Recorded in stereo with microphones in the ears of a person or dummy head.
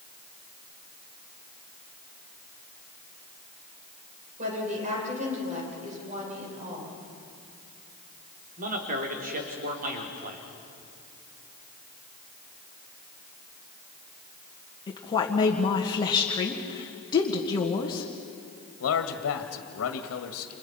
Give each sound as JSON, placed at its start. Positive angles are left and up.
{"t": 4.4, "sound": "a woman speaking", "side_deg": -40, "distance_m": 8.5}
{"t": 8.6, "sound": "a man speaking", "side_deg": -40, "distance_m": 3.5}
{"t": 14.9, "sound": "a woman speaking", "side_deg": 25, "distance_m": 1.7}
{"t": 18.8, "sound": "a man speaking", "side_deg": 75, "distance_m": 2.0}